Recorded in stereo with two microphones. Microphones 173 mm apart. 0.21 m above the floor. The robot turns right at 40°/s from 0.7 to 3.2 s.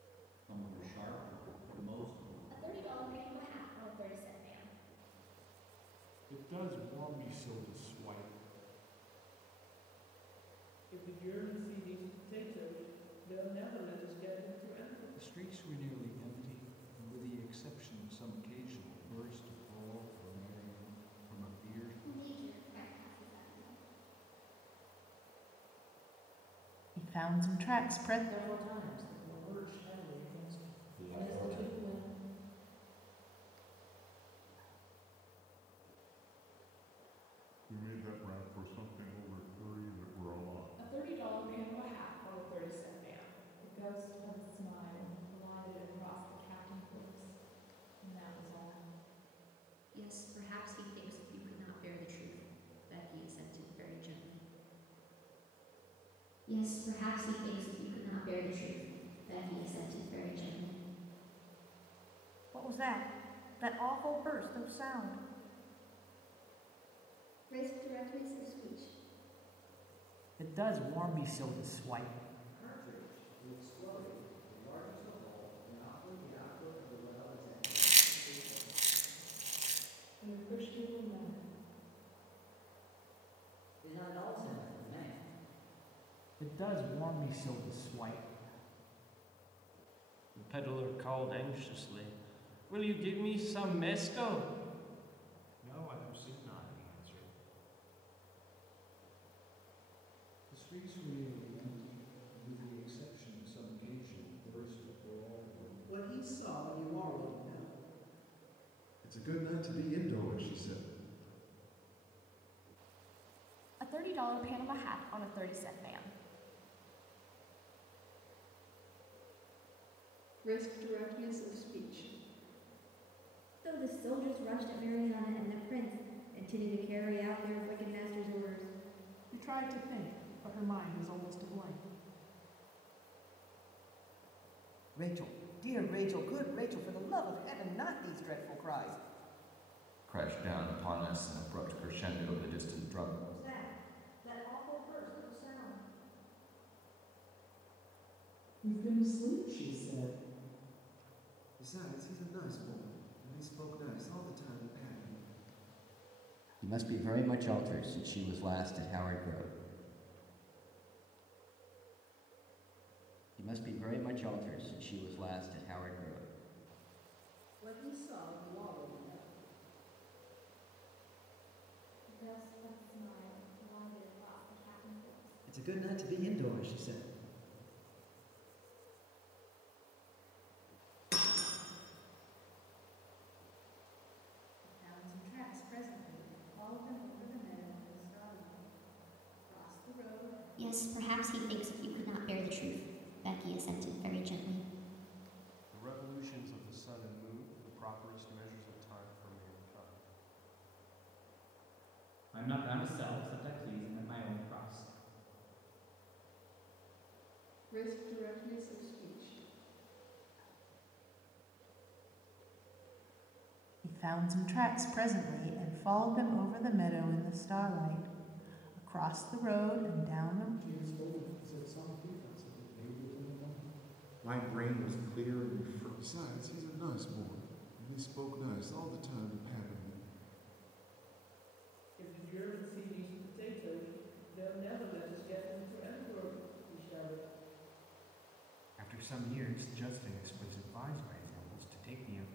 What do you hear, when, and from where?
0.5 s a man speaking: 105° right, 2.5 m; by 2.4 s 40° right, 2.5 m
2.5 s a woman speaking: 20° right (ahead or behind), 4 m; by 4.7 s 45° right (ahead or behind), 4 m
6.3 s a man speaking: 40° right (ahead or behind), 1.5 m
10.9 s a woman speaking: 70° left (ahead or behind), 5 m
15.2 s a man speaking: 5° left (ahead or behind), 1.4 m
22.0 s a woman speaking: 65° left (ahead or behind), 6 m
27.0 s a woman speaking: 10° left (ahead or behind), 1.0 m
28.3 s a woman speaking: 25° right (ahead or behind), 4 m
31.0 s a man speaking: 45° right (ahead or behind), 2 m
37.7 s a man speaking: 20° right (ahead or behind), 1.0 m
40.8 s a woman speaking: 75° left (ahead or behind), 5 m
43.6 s a woman speaking: 75° left (ahead or behind), 5.5 m
49.9 s a woman speaking: 65° right (ahead or behind), 3 m
56.5 s a woman speaking: 70° left (ahead or behind), 4 m
62.5 s a woman speaking: 10° right (ahead or behind), 1.1 m
67.5 s a woman speaking: 60° left (ahead or behind), 4.5 m
70.4 s a man speaking: 15° right (ahead or behind), 1.1 m
72.5 s a man speaking: 70° left (ahead or behind), 3.5 m
77.6 s chewing: 40° right (ahead or behind), 0.6 m
80.2 s a woman speaking: 40° left (ahead or behind), 5 m
83.8 s a man speaking: 45° left (ahead or behind), 3.5 m
86.4 s a man speaking: 20° left (ahead or behind), 1.1 m
90.4 s a man speaking: centre (ahead or behind), 1.2 m
95.6 s a man speaking: 10° right (ahead or behind), 2 m
100.5 s a man speaking: 25° left (ahead or behind), 3.5 m
105.9 s a woman speaking: 50° left (ahead or behind), 2.5 m
109.0 s a man speaking: 60° left (ahead or behind), 2.5 m
113.8 s a woman speaking: 15° right (ahead or behind), 1.0 m
120.4 s a woman speaking: 60° right (ahead or behind), 4 m
123.6 s a woman speaking: 65° right (ahead or behind), 4 m
129.3 s a woman speaking: 20° right (ahead or behind), 1.2 m
135.0 s a man speaking: 20° left (ahead or behind), 1.0 m
140.1 s a man speaking: 10° right (ahead or behind), 1.6 m
143.2 s a woman speaking: 70° left (ahead or behind), 6 m
148.6 s a woman speaking: 60° left (ahead or behind), 3 m
151.6 s a man speaking: 20° left (ahead or behind), 2.5 m
156.6 s a man speaking: 25° right (ahead or behind), 1.0 m
163.4 s a man speaking: 5° left (ahead or behind), 1.4 m
167.6 s a woman speaking: 25° right (ahead or behind), 3 m
172.1 s a woman speaking: 75° left (ahead or behind), 5 m
175.5 s a man speaking: 55° right (ahead or behind), 2.0 m
181.1 s breaking glass: 70° left (ahead or behind), 2.5 m
184.6 s a woman speaking: 70° left (ahead or behind), 3.5 m
190.6 s a woman speaking: 40° right (ahead or behind), 1.3 m
195.7 s a man speaking: 20° right (ahead or behind), 1.1 m
202.3 s a man speaking: 30° right (ahead or behind), 2.5 m
207.7 s a woman speaking: 55° left (ahead or behind), 3 m
213.8 s a woman speaking: 15° right (ahead or behind), 1.0 m
220.6 s a man speaking: 60° left (ahead or behind), 4.5 m
224.2 s a man speaking: 5° right (ahead or behind), 2.5 m
226.0 s a man speaking: 30° right (ahead or behind), 1.3 m
232.0 s a woman speaking: 45° left (ahead or behind), 4.5 m
238.8 s a man speaking: 10° right (ahead or behind), 1.4 m